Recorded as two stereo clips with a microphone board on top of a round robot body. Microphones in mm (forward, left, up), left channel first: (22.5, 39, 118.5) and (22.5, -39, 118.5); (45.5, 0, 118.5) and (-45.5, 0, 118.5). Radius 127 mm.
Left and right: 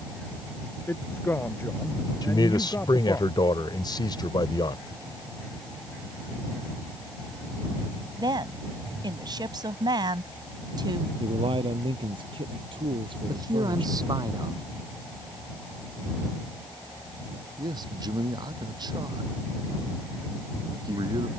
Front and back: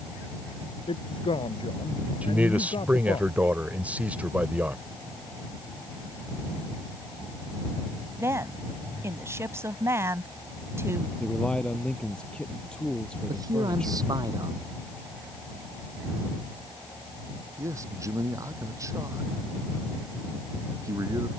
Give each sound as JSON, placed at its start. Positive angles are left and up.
{"t": 0.9, "sound": "a man speaking", "azimuth_deg": 25}
{"t": 2.2, "sound": "a man speaking", "azimuth_deg": 105}
{"t": 8.2, "sound": "a woman speaking", "azimuth_deg": -120}
{"t": 11.2, "sound": "a man speaking", "azimuth_deg": -80}
{"t": 13.3, "sound": "a man speaking", "azimuth_deg": -130}
{"t": 17.6, "sound": "a man speaking", "azimuth_deg": -125}